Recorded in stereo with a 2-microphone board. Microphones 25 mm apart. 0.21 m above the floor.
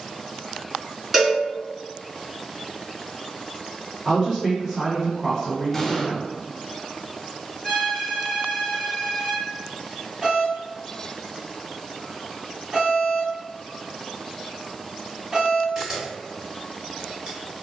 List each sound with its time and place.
1.1 s a cowbell: 5° right (ahead or behind), 1.4 m
4.0 s a woman speaking: 5° left (ahead or behind), 1.8 m
5.7 s an explosion: 15° left (ahead or behind), 0.5 m
7.6 s a violin: 15° left (ahead or behind), 0.9 m
10.2 s a doorbell: 25° right (ahead or behind), 1.6 m
15.8 s a camera shutter: 25° right (ahead or behind), 1.7 m